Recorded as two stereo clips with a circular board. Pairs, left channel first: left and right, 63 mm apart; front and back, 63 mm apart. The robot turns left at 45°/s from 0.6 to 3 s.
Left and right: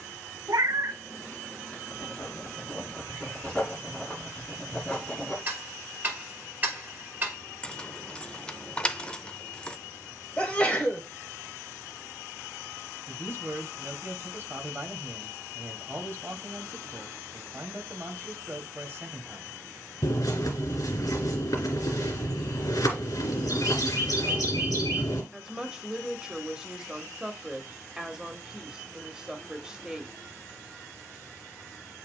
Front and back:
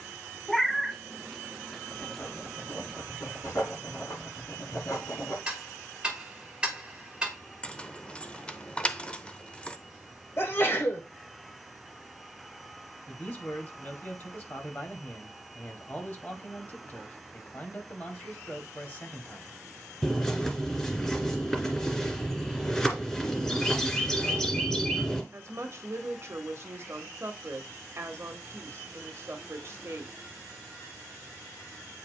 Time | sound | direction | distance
0.5 | a cat meowing | 90° right | 0.8 m
1.9 | writing | 65° left | 2.5 m
5.5 | ticking | 120° right | 1.4 m
7.6 | keys jangling | 40° left | 0.7 m
10.4 | a sneeze | 30° left | 2 m
13.1 | a man speaking | 50° right | 2 m
20.0 | a bird | 80° left | 2.5 m
25.3 | a woman speaking | 165° right | 1.2 m